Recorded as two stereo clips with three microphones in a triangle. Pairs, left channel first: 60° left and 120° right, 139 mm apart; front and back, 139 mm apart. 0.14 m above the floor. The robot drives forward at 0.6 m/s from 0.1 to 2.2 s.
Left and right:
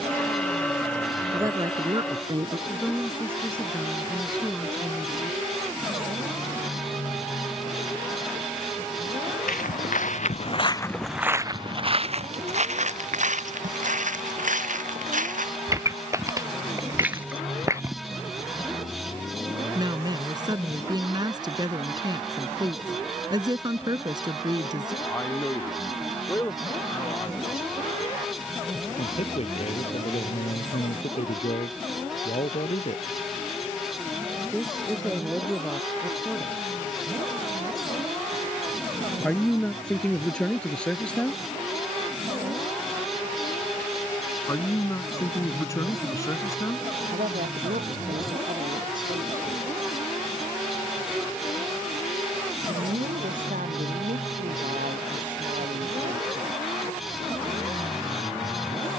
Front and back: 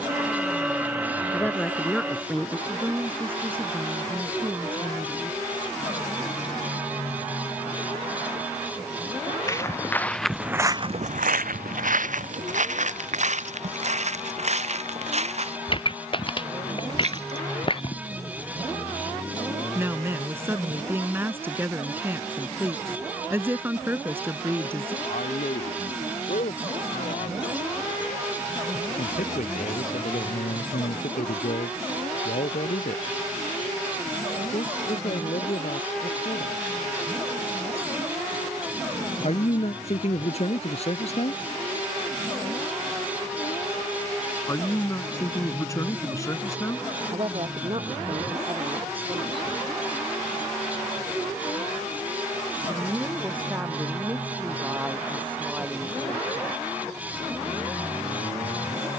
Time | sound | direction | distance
1.3 | a woman speaking | 65° right | ?
2.7 | a woman speaking | 130° left | ?
9.5 | footsteps | 70° left | ?
15.7 | a pop | 50° right | ?
17.0 | a splash | 165° left | ?
19.8 | a woman speaking | 125° right | ?
25.1 | a man speaking | 15° right | ?
29.0 | a man speaking | 20° left | ?
34.5 | a woman speaking | 30° right | ?
39.2 | a man speaking | 20° right | ?
44.5 | a man speaking | 30° left | ?
47.1 | a woman speaking | 130° right | ?
52.7 | a woman speaking | 100° right | ?